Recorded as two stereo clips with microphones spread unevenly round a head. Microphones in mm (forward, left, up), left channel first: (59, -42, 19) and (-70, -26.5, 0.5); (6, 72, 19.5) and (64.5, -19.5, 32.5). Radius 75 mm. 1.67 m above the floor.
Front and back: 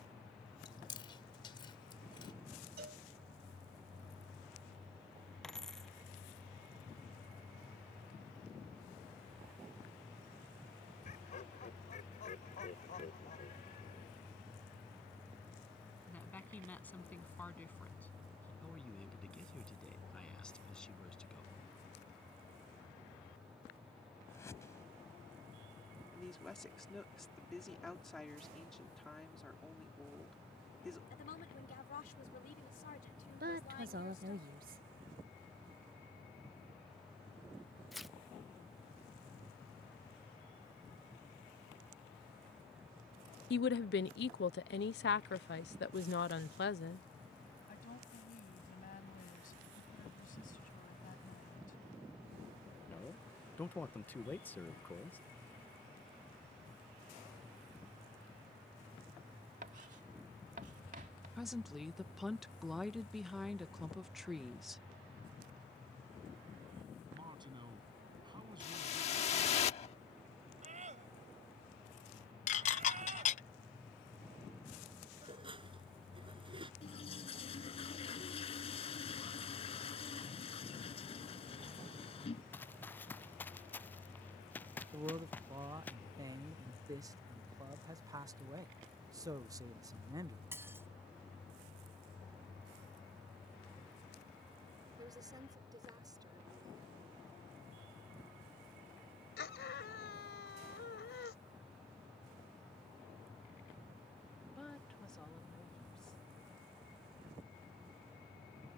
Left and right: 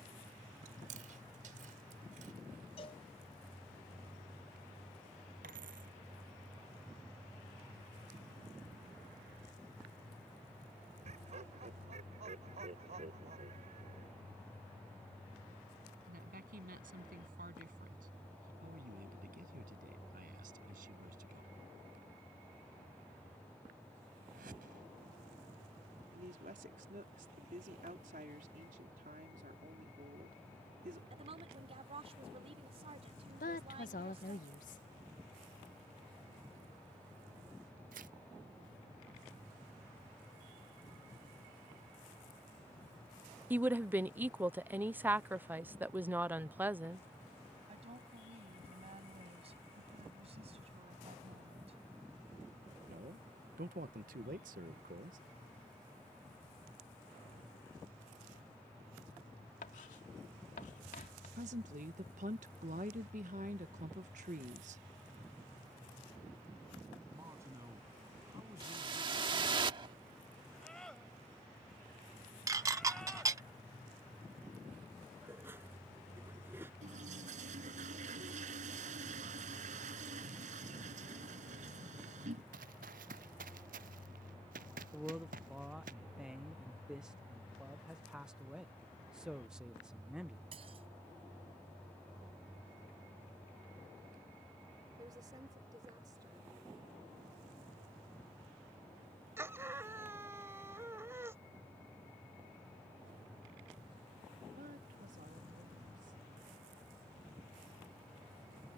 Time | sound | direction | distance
0.7 | chewing | 60° right | ?
2.8 | a cowbell | 175° left | ?
5.4 | a dropped coin | 90° right | ?
11.0 | laughter | 35° right | ?
16.1 | a woman speaking | 85° right | ?
18.6 | a man speaking | 90° right | ?
24.3 | a whoosh | 75° right | ?
26.1 | a woman speaking | 90° right | ?
31.1 | a woman speaking | 25° right | ?
33.4 | a woman speaking | 140° left | ?
37.9 | tearing paper | 95° right | ?
43.5 | a woman speaking | 15° left | ?
47.7 | a woman speaking | 30° right | ?
52.9 | a man speaking | 80° right | ?
59.6 | writing | 135° left | ?
61.4 | a woman speaking | 95° right | ?
67.1 | a man speaking | 130° right | ?
68.6 | a whoosh | 25° right | ?
70.6 | a scream | 150° right | ?
72.5 | dishes clattering | 5° right | ?
75.2 | dishes clattering | 135° right | ?
76.8 | a toilet flushing | 50° right | ?
82.5 | running footsteps | 80° right | ?
84.9 | a man speaking | 130° right | ?
90.5 | dishes clattering | 110° right | ?
95.0 | a woman speaking | 125° right | ?
99.4 | a scream | 10° left | ?
104.5 | a woman speaking | 90° right | ?